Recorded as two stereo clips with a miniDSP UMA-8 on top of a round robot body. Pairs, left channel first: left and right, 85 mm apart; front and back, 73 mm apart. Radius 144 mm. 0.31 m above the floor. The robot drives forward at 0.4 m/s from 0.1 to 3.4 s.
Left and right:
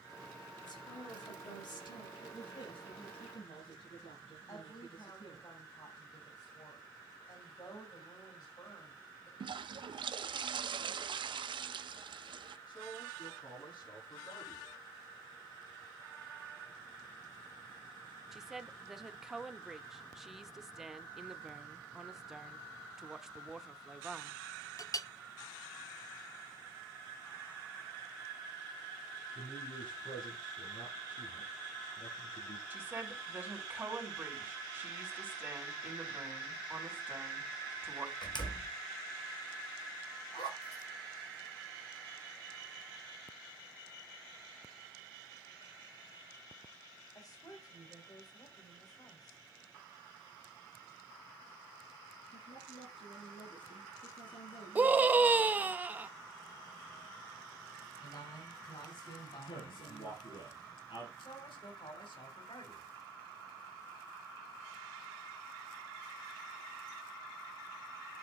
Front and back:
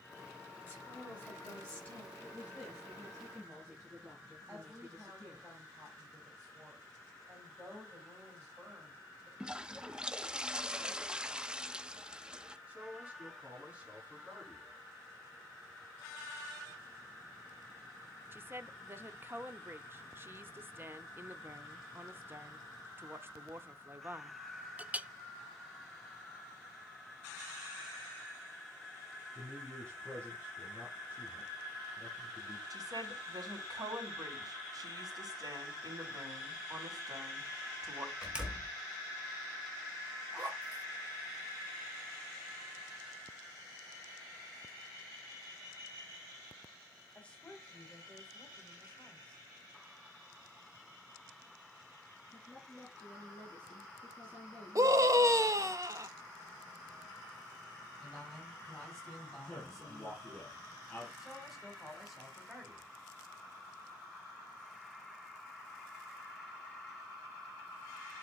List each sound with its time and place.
0.7 s a woman speaking: 70° left, 5.5 m; by 2.1 s 75° left, 5.5 m
2.2 s a woman speaking: 80° left, 7 m; by 5.5 s 85° left, 6.5 m
4.5 s a woman speaking: 115° left, 3 m
9.4 s a toilet flushing: 100° right, 0.6 m
12.7 s a man speaking: 110° left, 5.5 m
18.3 s a woman speaking: 170° right, 1.0 m
24.8 s a clink: 120° left, 0.6 m
29.4 s a man speaking: 75° left, 7.5 m
32.7 s a woman speaking: 155° right, 3.5 m
38.2 s a door slam: 105° left, 1.8 m
40.3 s a zipper: 90° left, 7 m
47.1 s a woman speaking: 70° left, 2.5 m
52.3 s a woman speaking: 75° left, 7.5 m
54.8 s a scream: 155° right, 1.4 m
58.0 s a man speaking: 85° left, 4.5 m
59.3 s a man speaking: 70° left, 4.5 m
61.2 s a man speaking: 90° left, 3 m